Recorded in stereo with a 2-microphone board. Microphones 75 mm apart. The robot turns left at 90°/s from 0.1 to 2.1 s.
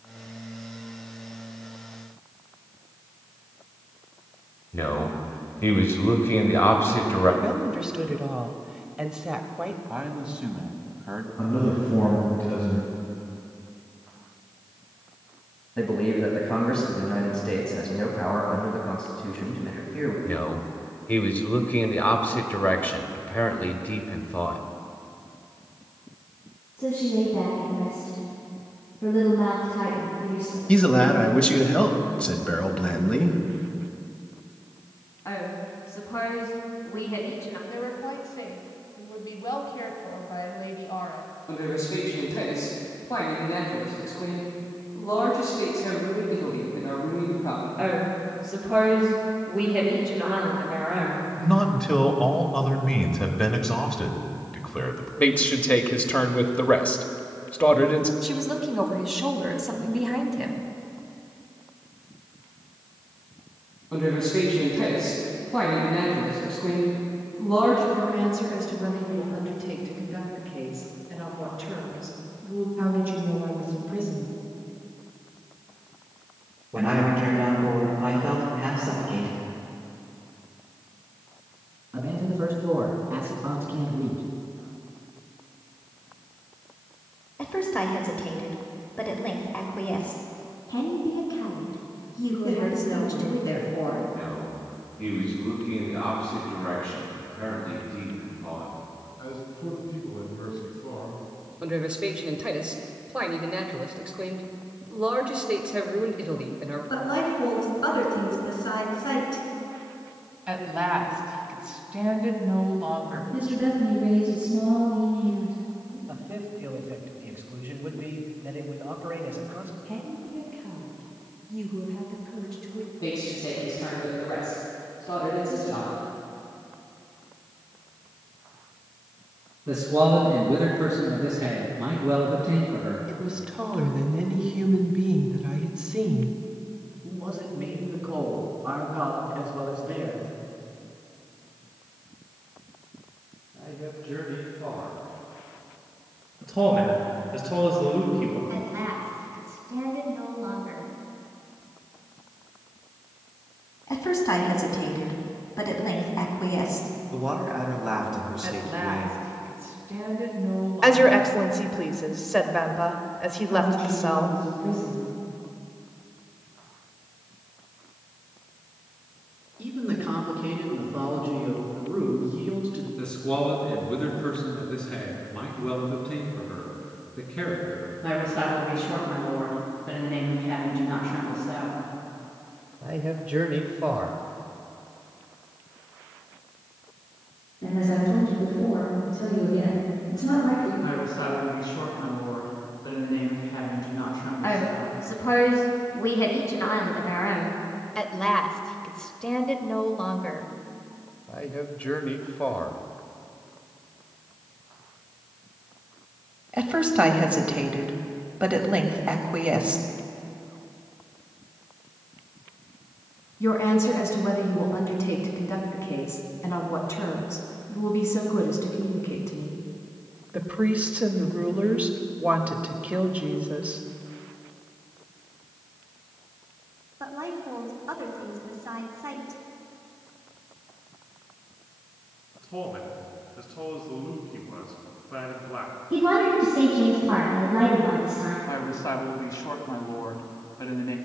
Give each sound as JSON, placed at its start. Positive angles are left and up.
{"t": 4.7, "sound": "a man speaking", "side_deg": 35, "distance_m": 1.6}
{"t": 7.4, "sound": "a woman speaking", "side_deg": -10, "distance_m": 1.0}
{"t": 9.9, "sound": "a man speaking", "side_deg": -15, "distance_m": 1.6}
{"t": 11.4, "sound": "a man speaking", "side_deg": 25, "distance_m": 2.5}
{"t": 15.8, "sound": "a man speaking", "side_deg": 10, "distance_m": 1.9}
{"t": 20.2, "sound": "a man speaking", "side_deg": 25, "distance_m": 1.0}
{"t": 26.8, "sound": "a woman speaking", "side_deg": 35, "distance_m": 3.0}
{"t": 30.7, "sound": "a man speaking", "side_deg": 15, "distance_m": 1.4}
{"t": 35.2, "sound": "a woman speaking", "side_deg": 40, "distance_m": 3.0}
{"t": 37.7, "sound": "a woman speaking", "side_deg": 60, "distance_m": 1.9}
{"t": 41.5, "sound": "a man speaking", "side_deg": 45, "distance_m": 2.0}
{"t": 47.8, "sound": "a woman speaking", "side_deg": -5, "distance_m": 5.5}
{"t": 51.4, "sound": "a man speaking", "side_deg": 5, "distance_m": 1.2}
{"t": 55.2, "sound": "a man speaking", "side_deg": 20, "distance_m": 0.9}
{"t": 58.2, "sound": "a woman speaking", "side_deg": -5, "distance_m": 1.7}
{"t": 63.9, "sound": "a man speaking", "side_deg": 10, "distance_m": 2.5}
{"t": 67.9, "sound": "a woman speaking", "side_deg": 0, "distance_m": 5.0}
{"t": 72.8, "sound": "a woman speaking", "side_deg": -20, "distance_m": 4.0}
{"t": 76.7, "sound": "a man speaking", "side_deg": -10, "distance_m": 5.0}
{"t": 81.9, "sound": "a man speaking", "side_deg": -30, "distance_m": 3.5}
{"t": 87.4, "sound": "a woman speaking", "side_deg": 20, "distance_m": 1.2}
{"t": 90.7, "sound": "a woman speaking", "side_deg": 55, "distance_m": 3.0}
{"t": 92.4, "sound": "a woman speaking", "side_deg": 55, "distance_m": 3.5}
{"t": 94.1, "sound": "a man speaking", "side_deg": 20, "distance_m": 4.0}
{"t": 99.2, "sound": "a man speaking", "side_deg": 70, "distance_m": 3.0}
{"t": 101.6, "sound": "a man speaking", "side_deg": -15, "distance_m": 1.0}
{"t": 106.9, "sound": "a woman speaking", "side_deg": 70, "distance_m": 3.5}
{"t": 110.5, "sound": "a woman speaking", "side_deg": -10, "distance_m": 2.5}
{"t": 113.3, "sound": "a woman speaking", "side_deg": -20, "distance_m": 5.0}
{"t": 116.1, "sound": "a man speaking", "side_deg": -30, "distance_m": 1.8}
{"t": 119.8, "sound": "a woman speaking", "side_deg": 5, "distance_m": 4.5}
{"t": 123.0, "sound": "a man speaking", "side_deg": 55, "distance_m": 2.5}
{"t": 129.7, "sound": "a man speaking", "side_deg": -15, "distance_m": 2.5}
{"t": 133.1, "sound": "a woman speaking", "side_deg": -15, "distance_m": 1.4}
{"t": 137.0, "sound": "a man speaking", "side_deg": -15, "distance_m": 3.5}
{"t": 143.5, "sound": "a man speaking", "side_deg": 15, "distance_m": 3.0}
{"t": 146.4, "sound": "a man speaking", "side_deg": 5, "distance_m": 4.5}
{"t": 148.5, "sound": "a woman speaking", "side_deg": -30, "distance_m": 3.0}
{"t": 153.9, "sound": "a woman speaking", "side_deg": 45, "distance_m": 2.5}
{"t": 157.1, "sound": "a man speaking", "side_deg": -5, "distance_m": 2.0}
{"t": 158.4, "sound": "a woman speaking", "side_deg": -25, "distance_m": 3.5}
{"t": 160.8, "sound": "a woman speaking", "side_deg": 0, "distance_m": 0.9}
{"t": 163.5, "sound": "a woman speaking", "side_deg": 15, "distance_m": 5.0}
{"t": 169.6, "sound": "a man speaking", "side_deg": -15, "distance_m": 3.5}
{"t": 173.0, "sound": "a man speaking", "side_deg": 15, "distance_m": 3.0}
{"t": 178.0, "sound": "a woman speaking", "side_deg": 10, "distance_m": 5.5}
{"t": 182.8, "sound": "a man speaking", "side_deg": -20, "distance_m": 1.0}
{"t": 187.6, "sound": "a woman speaking", "side_deg": 60, "distance_m": 5.0}
{"t": 190.8, "sound": "a woman speaking", "side_deg": 65, "distance_m": 3.0}
{"t": 194.4, "sound": "a woman speaking", "side_deg": 40, "distance_m": 2.5}
{"t": 197.9, "sound": "a woman speaking", "side_deg": 10, "distance_m": 0.9}
{"t": 201.3, "sound": "a man speaking", "side_deg": 20, "distance_m": 0.9}
{"t": 206.5, "sound": "a woman speaking", "side_deg": -15, "distance_m": 1.3}
{"t": 213.4, "sound": "a woman speaking", "side_deg": 40, "distance_m": 2.5}
{"t": 220.3, "sound": "a woman speaking", "side_deg": -20, "distance_m": 1.0}
{"t": 227.0, "sound": "a woman speaking", "side_deg": -40, "distance_m": 2.5}
{"t": 232.3, "sound": "a man speaking", "side_deg": 15, "distance_m": 3.0}
{"t": 235.9, "sound": "a woman speaking", "side_deg": -10, "distance_m": 3.0}
{"t": 238.5, "sound": "a woman speaking", "side_deg": 50, "distance_m": 1.6}